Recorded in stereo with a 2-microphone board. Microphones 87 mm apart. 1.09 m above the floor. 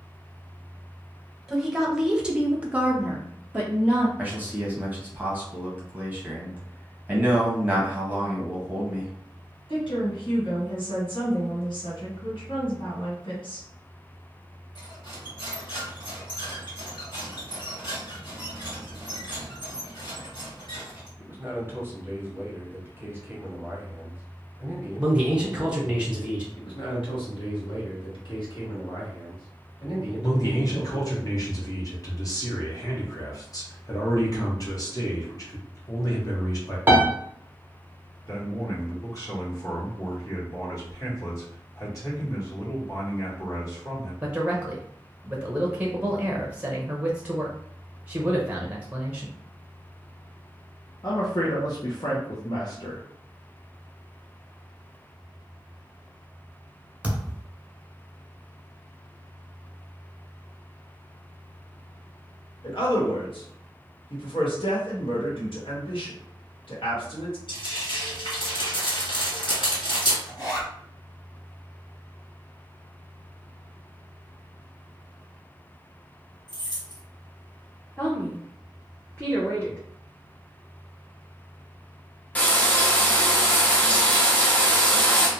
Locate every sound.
1.5 s a woman speaking: 5° right (ahead or behind), 0.9 m; by 4.1 s 10° right (ahead or behind), 0.8 m
4.2 s a man speaking: 20° right (ahead or behind), 0.8 m
9.7 s a woman speaking: 60° left (ahead or behind), 1.6 m
14.8 s cutlery clinking: 65° left (ahead or behind), 1.5 m
21.2 s a man speaking: 25° right (ahead or behind), 0.8 m
25.0 s a man speaking: 10° right (ahead or behind), 0.6 m
26.6 s a man speaking: 70° left (ahead or behind), 1.1 m
30.2 s a man speaking: 45° left (ahead or behind), 0.9 m
36.9 s a piano: 25° right (ahead or behind), 0.6 m
38.3 s a man speaking: 45° left (ahead or behind), 1.1 m
44.2 s a man speaking: 15° right (ahead or behind), 0.6 m
51.0 s a man speaking: 55° left (ahead or behind), 0.6 m
57.0 s a thud: 15° right (ahead or behind), 1.0 m
62.6 s a man speaking: 80° left, 1.2 m
67.5 s frying: 65° left (ahead or behind), 1.7 m
70.2 s a zipper: 50° left (ahead or behind), 1.6 m
76.5 s keys jangling: 55° left (ahead or behind), 0.8 m
78.0 s a woman speaking: 25° left (ahead or behind), 0.7 m
82.3 s frying: 15° left (ahead or behind), 0.7 m